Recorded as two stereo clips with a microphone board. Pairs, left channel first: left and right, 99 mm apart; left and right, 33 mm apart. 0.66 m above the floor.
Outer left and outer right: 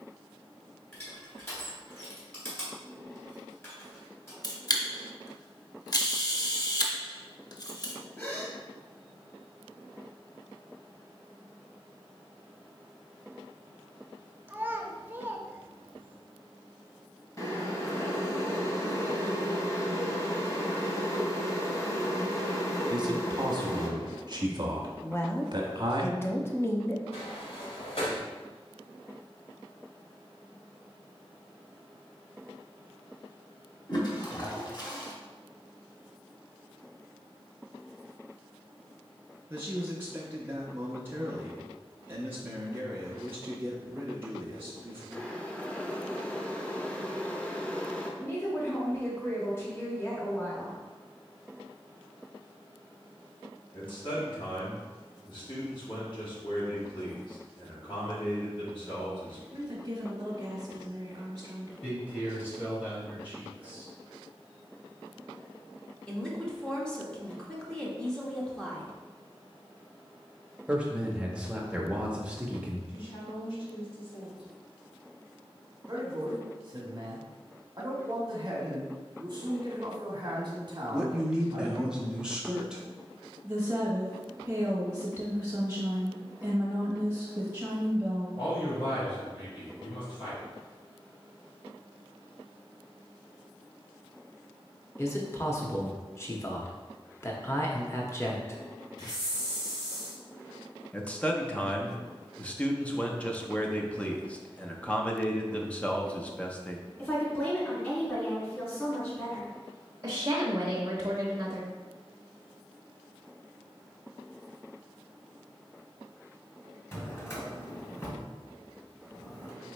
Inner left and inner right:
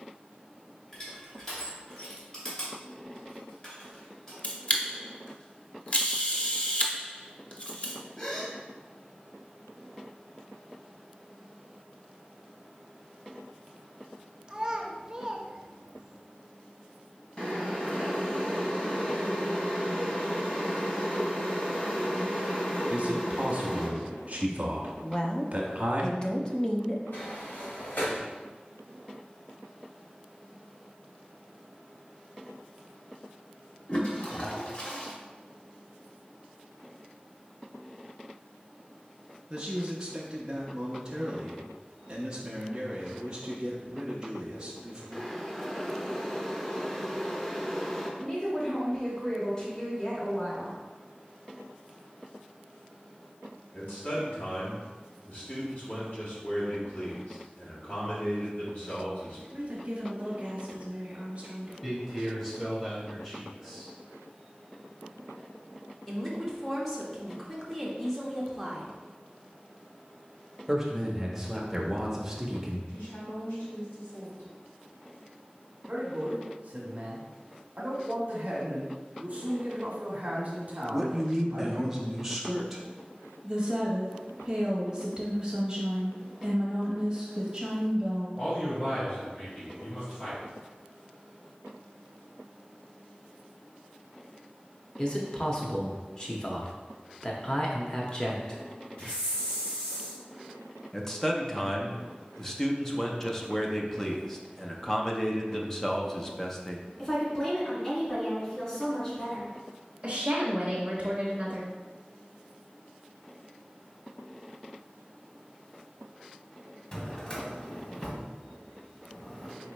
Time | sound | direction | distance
0.9 | crushing | 25° left (ahead or behind) | 1.9 m
4.4 | a camera shutter | 40° left (ahead or behind) | 0.7 m
8.2 | a gasp | 20° left (ahead or behind) | 1.8 m
14.5 | a child speaking | 20° right (ahead or behind) | 0.6 m
17.4 | boiling | 35° left (ahead or behind) | 0.9 m
22.9 | a man speaking | 45° right (ahead or behind) | 0.9 m
25.0 | a woman speaking | 25° left (ahead or behind) | 0.5 m
27.1 | a sliding door | 90° left | 1.5 m
33.9 | a toilet flushing | 45° left (ahead or behind) | 0.9 m
39.5 | a man speaking | 20° right (ahead or behind) | 0.6 m
45.1 | boiling | 10° left (ahead or behind) | 0.6 m
48.2 | a woman speaking | 25° left (ahead or behind) | 1.1 m
53.7 | a man speaking | 55° left (ahead or behind) | 1.8 m
59.5 | a woman speaking | 35° right (ahead or behind) | 1.2 m
61.8 | a man speaking | 15° left (ahead or behind) | 1.2 m
66.1 | a woman speaking | 10° left (ahead or behind) | 0.8 m
70.7 | a man speaking | 10° right (ahead or behind) | 0.7 m
72.9 | a woman speaking | 70° left (ahead or behind) | 1.7 m
75.9 | a man speaking | 45° right (ahead or behind) | 1.3 m
80.9 | a man speaking | 10° right (ahead or behind) | 0.9 m
83.4 | a woman speaking | 20° right (ahead or behind) | 1.1 m
88.4 | a man speaking | 45° left (ahead or behind) | 1.7 m
95.0 | a man speaking | 25° left (ahead or behind) | 0.9 m
99.0 | a hiss | 40° left (ahead or behind) | 1.6 m
100.9 | a man speaking | 15° left (ahead or behind) | 0.5 m
107.0 | a woman speaking | 20° left (ahead or behind) | 2 m
110.0 | a woman speaking | 30° right (ahead or behind) | 0.9 m
116.9 | a drawer | 30° left (ahead or behind) | 1.1 m